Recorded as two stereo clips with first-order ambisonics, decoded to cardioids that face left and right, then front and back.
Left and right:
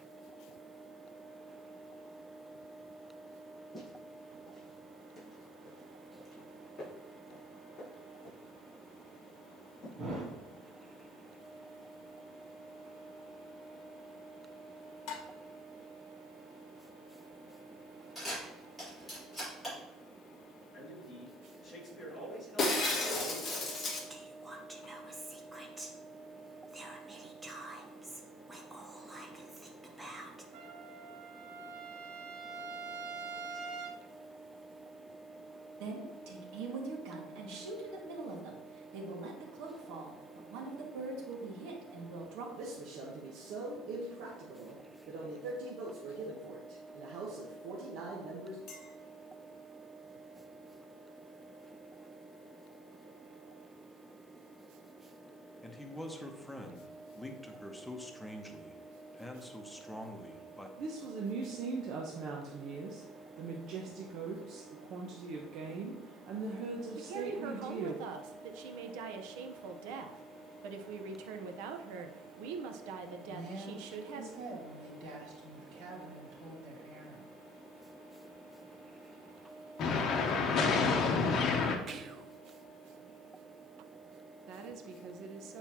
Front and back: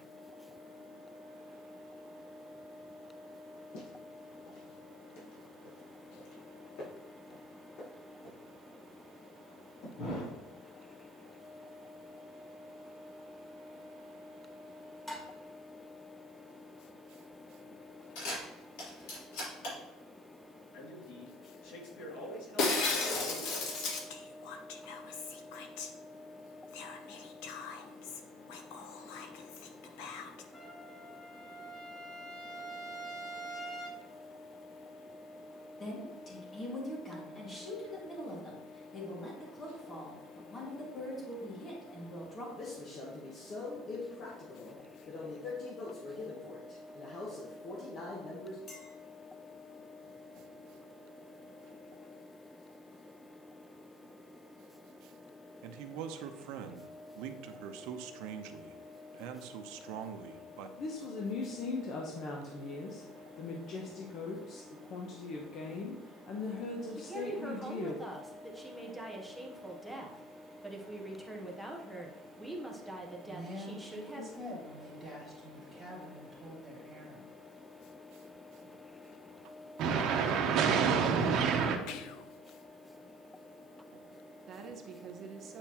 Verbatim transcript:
Then take aim with your gun and shoot in the middle of them. They will let the cloak fall, but one of the birds will be hit and will drop. This was shown to be so impracticable that only thirteen votes were given for it in a House of forty-nine members. And he was her friend, linked to her so strangely and so strongly, but... This was a new scene to us mountaineers. The majestic oaks, the quantity of game, and the herds of stately deer. We carry her home with us, that she may die a shameful death. But if we return without her, we must die the death Man she should have. Said he dashed into the cabin and told their errand. That is because it is so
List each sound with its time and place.
3.7 s footsteps: 5° right, 3 m; by 9.9 s 35° left, 5.5 m
10.0 s a thud: 30° right, 2.5 m
15.1 s dishes clattering: 80° left, 1.2 m
18.1 s a camera shutter: 5° left, 3.5 m
20.7 s a man speaking: 10° left, 2.5 m
22.6 s breaking glass: 25° left, 1.2 m
24.1 s whispering: 5° right, 1.1 m
30.5 s a trumpet: 70° right, 1.1 m
35.8 s a woman speaking: 70° right, 2.0 m
42.6 s a man speaking: 55° right, 1.2 m
48.7 s a clink: 50° left, 2.5 m
55.6 s a man speaking: 175° left, 0.7 m
60.8 s a woman speaking: 45° right, 0.8 m
67.0 s a woman speaking: 90° right, 0.9 m
73.2 s a woman speaking: 75° right, 3 m
79.8 s an explosion: 140° left, 0.7 m
81.9 s whispering: 30° right, 0.6 m
84.5 s a woman speaking: 125° right, 0.7 m